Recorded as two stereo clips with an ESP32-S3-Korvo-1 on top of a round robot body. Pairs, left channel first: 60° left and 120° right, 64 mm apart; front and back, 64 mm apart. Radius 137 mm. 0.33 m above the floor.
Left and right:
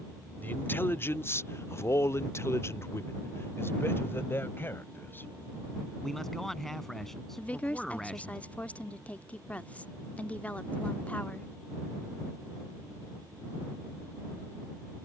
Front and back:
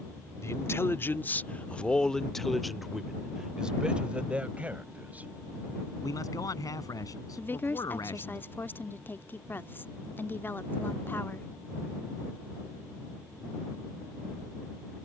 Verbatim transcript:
The intelligence of all intelligent women is better than their characters. We must go on half rations. The vigorous exercise rations. forced him to take deep breaths and develop lung power.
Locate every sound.
0.4 s a man speaking: 10° left; by 5.3 s 115° left
6.0 s a man speaking: 25° right
7.4 s a woman speaking: 15° left